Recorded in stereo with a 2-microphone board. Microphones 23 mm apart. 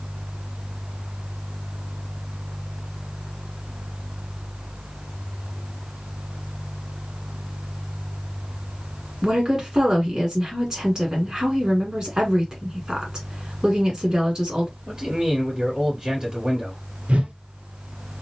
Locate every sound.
9.2 s a woman speaking: 30° right (ahead or behind), 1.3 m
14.9 s a man speaking: 35° right (ahead or behind), 2.0 m
17.1 s a whoosh: 75° right (ahead or behind), 0.6 m